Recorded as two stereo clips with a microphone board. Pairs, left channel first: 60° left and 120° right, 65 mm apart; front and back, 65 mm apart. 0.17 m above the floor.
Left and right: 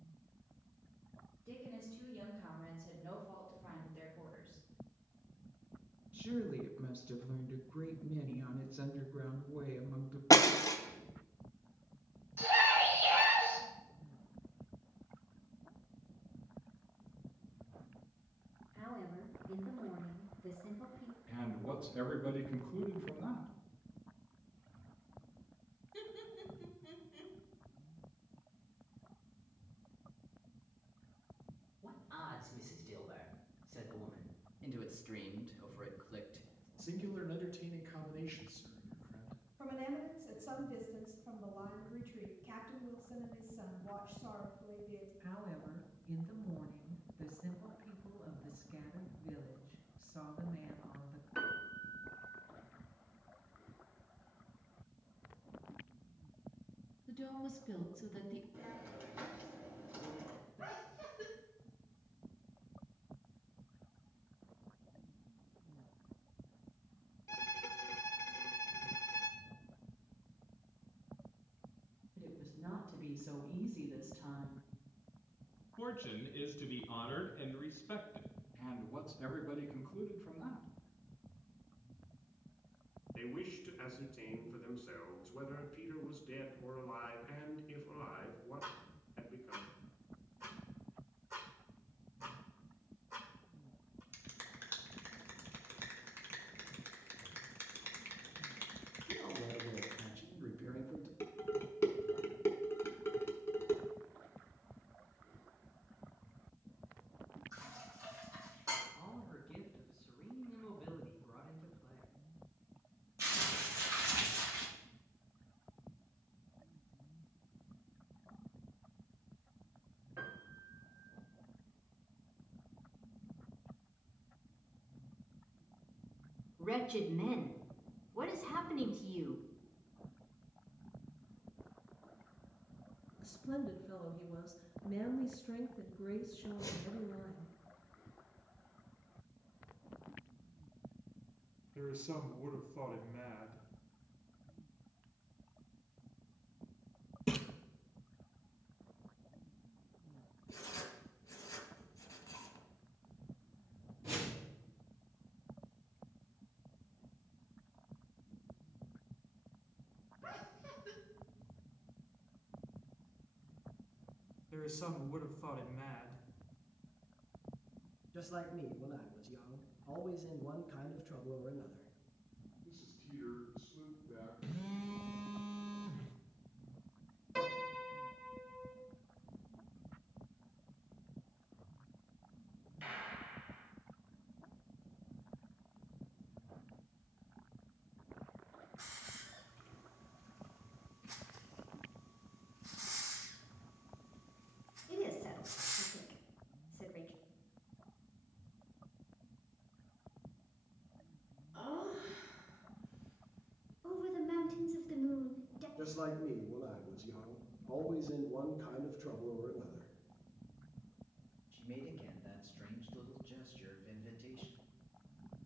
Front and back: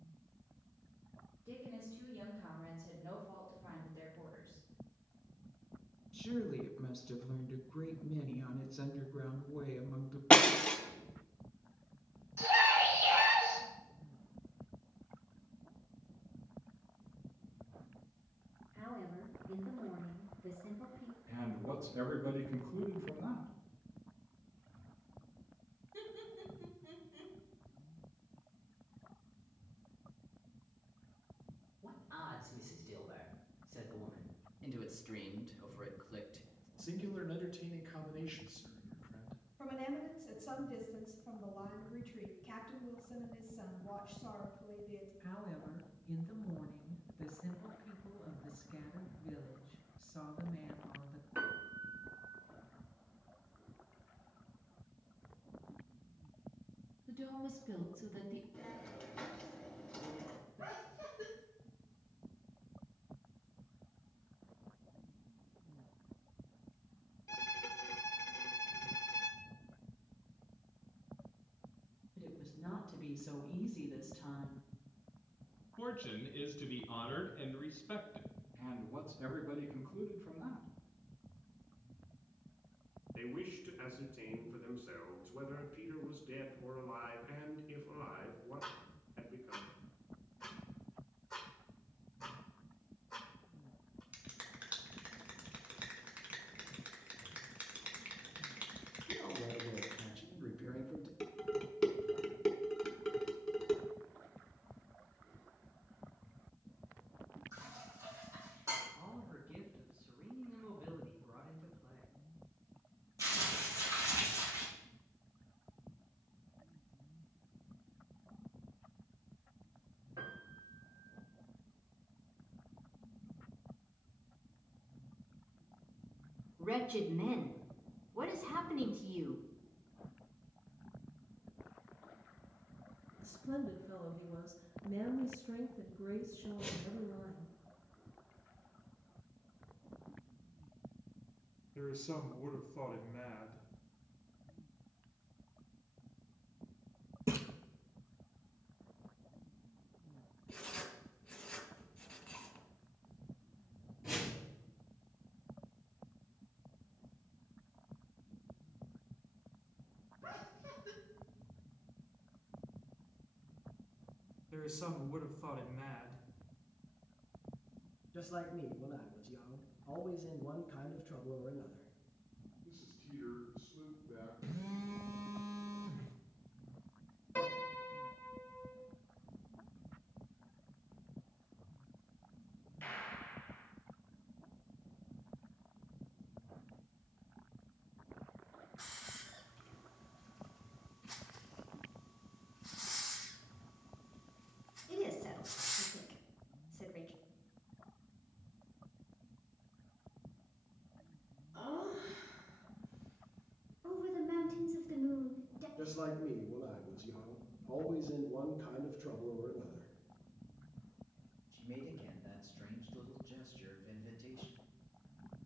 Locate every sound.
1.4 s a woman speaking: 145° right, 3.5 m; by 4.7 s straight behind, 5.5 m
6.1 s a woman speaking: 85° right, 1.4 m
10.3 s breaking glass: 70° left, 0.7 m
12.4 s a scream: 155° right, 2.0 m
18.7 s a woman speaking: 140° right, 3.5 m
21.3 s a man speaking: 170° left, 2 m
25.9 s laughter: 150° left, 2.5 m
31.8 s a man speaking: 145° right, 4 m
34.6 s a man speaking: 110° right, 1.4 m
36.8 s a man speaking: 100° right, 2.5 m
39.6 s a woman speaking: 80° right, 3.5 m
45.2 s a woman speaking: 75° right, 2.5 m
51.4 s a piano: 145° left, 1.8 m
57.1 s a woman speaking: 130° left, 2 m
58.5 s a hiss: 75° right, 3 m
60.6 s laughter: straight behind, 2.5 m
67.3 s a violin: 30° left, 0.6 m
72.2 s a woman speaking: 85° right, 3 m
75.8 s a man speaking: 45° left, 1.2 m
78.5 s a man speaking: 160° left, 2 m
83.2 s a man speaking: 135° left, 1.9 m
88.6 s ticking: 80° right, 2 m
94.1 s a finger snap: 130° right, 1.2 m
99.1 s a man speaking: 105° right, 2.5 m
101.2 s dishes clattering: 80° left, 1.0 m
107.5 s dishes clattering: 145° right, 3.5 m
108.9 s a man speaking: 145° left, 1.4 m
113.2 s crumpling: 155° right, 3.5 m
120.2 s a piano: 160° right, 3 m
126.6 s a man speaking: 175° right, 1.4 m
133.2 s a woman speaking: 150° left, 2.5 m
136.6 s a whoosh: 75° left, 1.1 m
141.8 s a man speaking: 65° right, 2.5 m
147.3 s a splash: 140° left, 0.6 m
150.5 s writing: 75° left, 1.6 m
154.0 s a whoosh: 100° right, 2.5 m
160.2 s laughter: 175° left, 2.5 m
164.5 s a man speaking: 120° left, 1.1 m
168.1 s a man speaking: 40° right, 1.7 m
172.6 s a man speaking: 155° right, 3.5 m
174.4 s a phone buzzing: 160° left, 0.8 m
177.3 s a piano: 40° right, 1.2 m
182.8 s a gunshot: 60° right, 1.4 m
188.8 s a hiss: 90° right, 2.5 m
194.9 s a woman speaking: 75° left, 1.4 m
201.5 s laughter: 175° left, 2.5 m
203.8 s a woman speaking: 150° left, 2 m
205.8 s a man speaking: 140° right, 3.5 m
211.5 s a man speaking: 175° right, 4 m